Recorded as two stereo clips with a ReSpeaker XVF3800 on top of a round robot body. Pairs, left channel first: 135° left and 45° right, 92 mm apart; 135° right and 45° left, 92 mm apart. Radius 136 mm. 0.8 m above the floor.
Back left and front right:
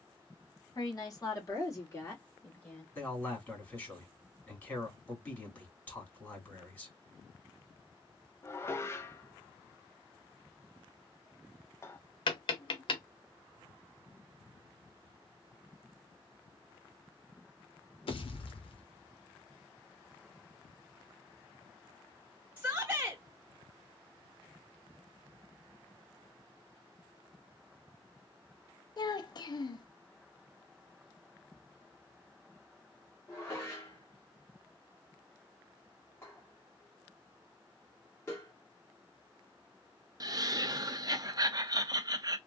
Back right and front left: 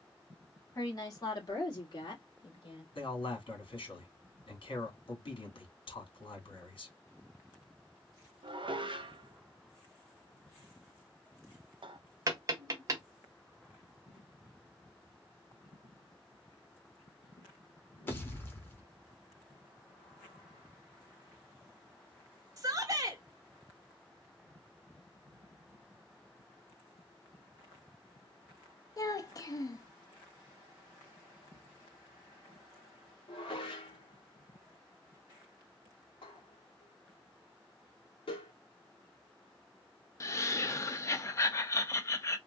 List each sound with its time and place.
0.8 s a woman speaking: 175° left, 2.5 m; by 2.9 s 155° right, 1.9 m
3.0 s a man speaking: 160° right, 2.5 m
8.4 s dishes clattering: 75° left, 0.7 m
12.3 s tapping: 105° left, 0.6 m
18.1 s a pop: 155° left, 1.1 m
22.6 s a shout: 20° left, 1.2 m
29.0 s a child speaking: 175° left, 0.7 m
33.3 s dishes clattering: 165° right, 1.7 m
40.2 s laughter: 80° right, 1.0 m